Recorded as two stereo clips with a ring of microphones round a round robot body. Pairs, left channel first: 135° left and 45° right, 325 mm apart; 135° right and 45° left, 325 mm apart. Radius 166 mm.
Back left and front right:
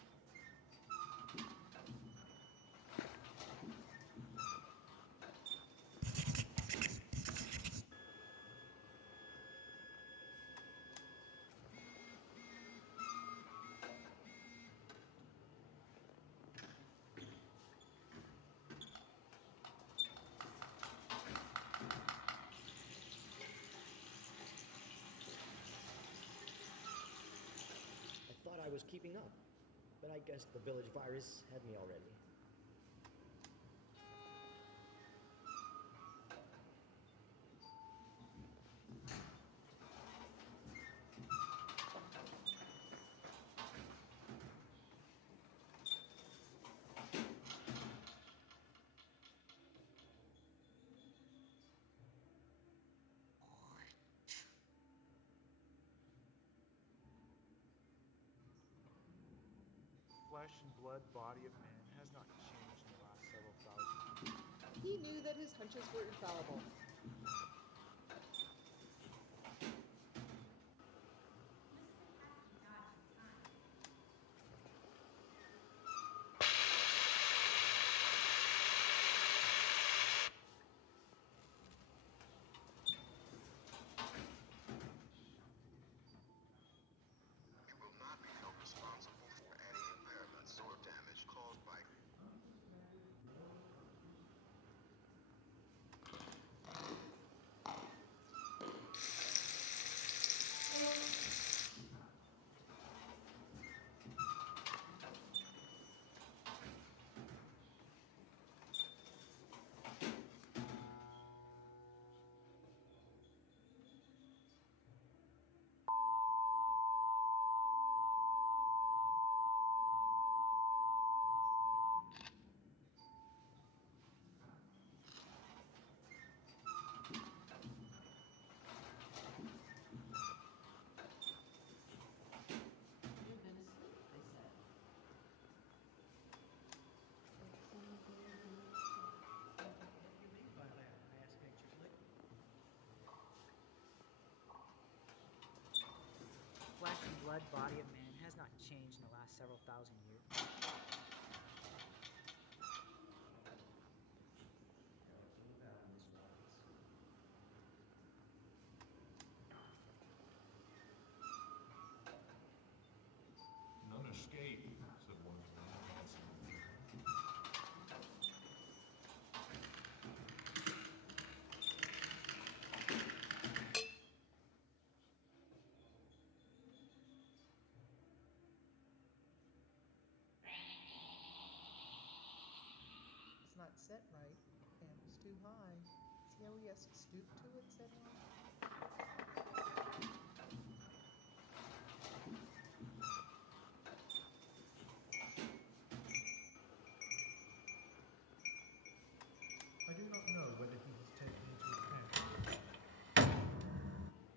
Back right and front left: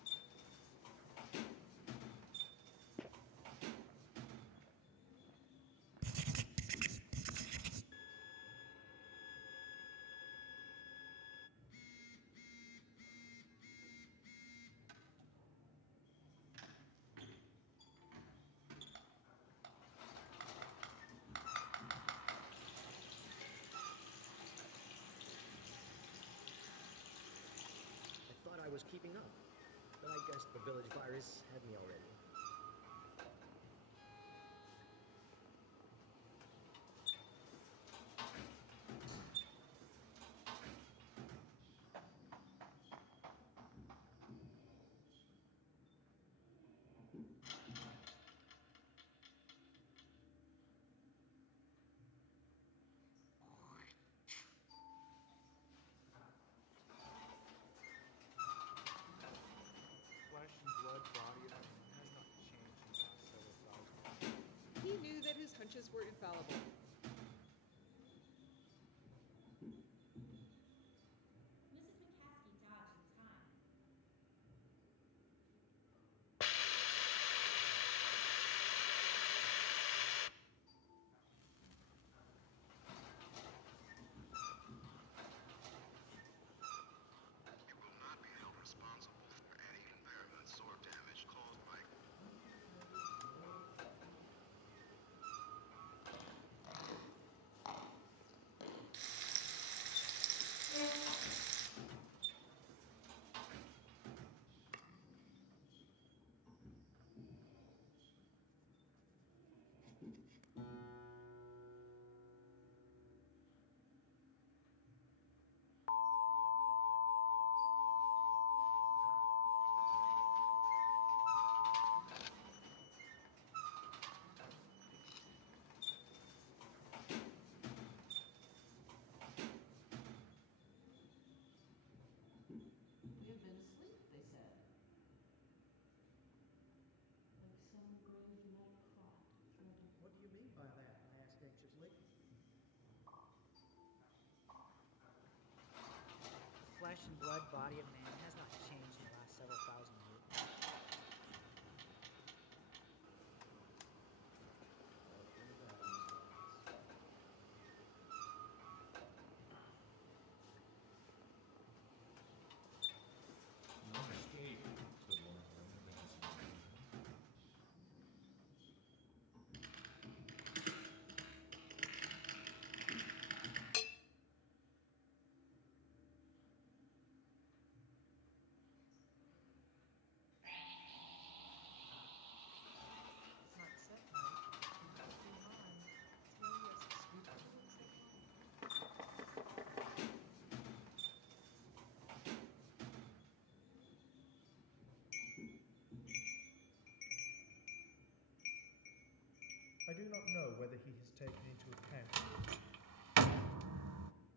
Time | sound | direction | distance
3.0 | footsteps | 140° left | 0.5 m
6.0 | writing | straight ahead | 0.6 m
7.9 | a violin | 110° right | 0.5 m
11.6 | a phone buzzing | 140° right | 3 m
14.9 | footsteps | 30° left | 6.5 m
18.9 | typing on a keyboard | 5° right | 3 m
22.5 | a running tap | 140° right | 9 m
28.3 | a man speaking | 10° left | 1.0 m
33.9 | a violin | 135° left | 1.6 m
39.1 | a door slam | 150° left | 5.5 m
41.9 | running footsteps | 30° left | 2 m
47.4 | a rattle | 85° right | 4 m
53.4 | throat clearing | 50° right | 1.3 m
60.1 | a man speaking | 130° right | 1.0 m
64.8 | a woman speaking | 115° right | 1.0 m
71.7 | a woman speaking | 30° right | 8 m
76.4 | a hiss | 175° left | 0.6 m
81.3 | a thud | 175° left | 7 m
87.7 | a man speaking | 30° left | 1.2 m
92.0 | a man speaking | 80° right | 6.5 m
96.0 | chewing | 135° right | 7.5 m
98.9 | frying | 65° left | 2.5 m
100.7 | a violin | 75° right | 2.5 m
104.7 | chopping | 105° left | 1.5 m
110.6 | a guitar | 150° right | 7 m
115.9 | an alarm | 115° right | 0.9 m
122.1 | a camera shutter | 140° right | 0.5 m
125.0 | a camera shutter | 95° right | 5.5 m
133.2 | a woman speaking | straight behind | 3.5 m
137.4 | a woman speaking | 135° right | 4.5 m
140.0 | a man speaking | 145° left | 6 m
143.1 | a pop | 10° left | 7 m
146.6 | a man speaking | 175° left | 1.0 m
150.3 | a rattle | 45° left | 3 m
155.0 | a man speaking | 60° right | 7.5 m
159.5 | a piano | 60° right | 7 m
163.8 | a man speaking | 150° left | 4.5 m
169.5 | typing on a keyboard | 20° right | 3 m
173.7 | a bell | 135° right | 0.7 m
180.4 | a scream | straight ahead | 9 m
183.4 | a woman speaking | 55° left | 1.4 m
188.6 | knocking | 125° left | 5.5 m
195.1 | a bell | 165° right | 4.5 m
199.9 | a man speaking | 80° right | 1.8 m
201.3 | a door slam | 10° left | 1.1 m